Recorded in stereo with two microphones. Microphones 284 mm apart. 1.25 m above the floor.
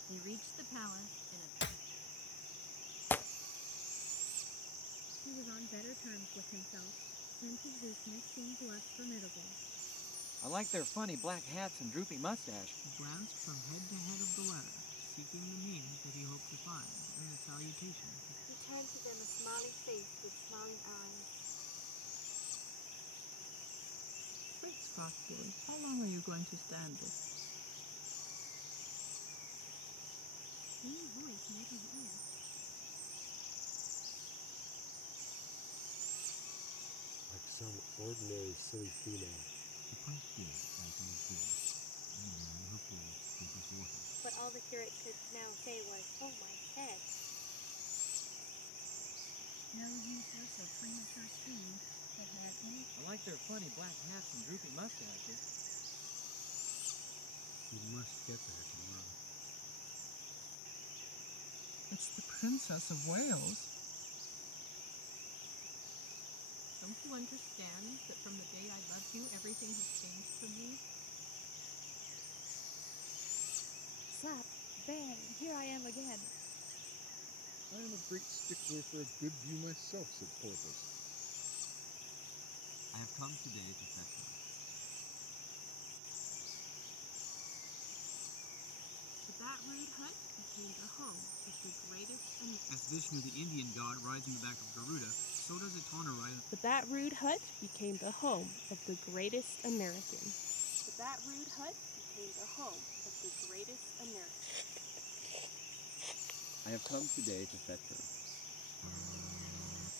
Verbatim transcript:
He reached the palace in a... He was on better terms with himself, and his weakness seemed less formidable. I like their funny black hats and droopy mustache. He glanced from head to head of the ladder, seeking the means that he hoped to find in the salutation. He turned to them a smiling face with smiling eyes. Great Scott, boy, how long are you going to stand this? Any voice met his ear. Like some ordinary silly female. The pipe did as he was bid, and then her face filled with water. But all the curate could now say was, "Oh, my head." No useless or premature scheme that had any... I like their funny black hats and droopy mustaches. You must get there tomorrow. It's the Princess of Wales. Don't you understand that from the day I loved you, everything has changed for me? Slap, bang, here I am again. I am a great stickler for a good view myself, said Porthos. I have come today to fetch her. But that rude hut became the home of the greatest and... As Vishnu, the Indian god, rides in the back of Garuda, so does Etana ride... But that rude hut became the home of the greatest American. But that rude hut became the home of the greatest American. I have come today to fetch her.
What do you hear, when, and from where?
0.1 s a woman speaking: 50° right (ahead or behind)
1.6 s a clap: 40° left (ahead or behind)
3.1 s tearing paper: 5° left (ahead or behind)
5.2 s a woman speaking: 45° left (ahead or behind)
10.4 s a man speaking: centre (ahead or behind)
12.8 s a man speaking: 75° left (ahead or behind)
18.5 s a woman speaking: 85° left
24.6 s a woman speaking: 65° right (ahead or behind)
30.8 s a woman speaking: 40° left (ahead or behind)
37.3 s a man speaking: 10° left (ahead or behind)
39.9 s a man speaking: 80° left
44.2 s a woman speaking: 30° left (ahead or behind)
49.7 s a woman speaking: 50° left (ahead or behind)
53.0 s a man speaking: 45° right (ahead or behind)
57.7 s a man speaking: 70° left (ahead or behind)
61.9 s a woman speaking: 70° left (ahead or behind)
66.8 s a woman speaking: 70° right (ahead or behind)
74.1 s a woman speaking: 30° left (ahead or behind)
77.7 s a man speaking: 30° right (ahead or behind)
82.9 s a man speaking: 80° left
89.3 s a woman speaking: 70° left (ahead or behind)
92.7 s a man speaking: 80° left
96.5 s a woman speaking: 30° left (ahead or behind)
100.9 s a woman speaking: 10° right (ahead or behind)
104.4 s footsteps: 45° right (ahead or behind); by 107.7 s 25° left (ahead or behind)
106.7 s a man speaking: 35° left (ahead or behind)
108.8 s a microwave: 70° right (ahead or behind)